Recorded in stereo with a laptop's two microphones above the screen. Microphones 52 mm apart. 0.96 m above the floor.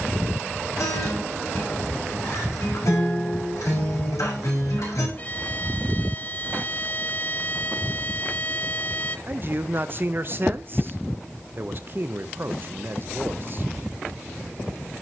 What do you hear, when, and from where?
0.8 s a guitar: 75° left (ahead or behind), 4 m
5.2 s a violin: 30° left (ahead or behind), 0.6 m
9.3 s a man speaking: 45° right (ahead or behind), 0.5 m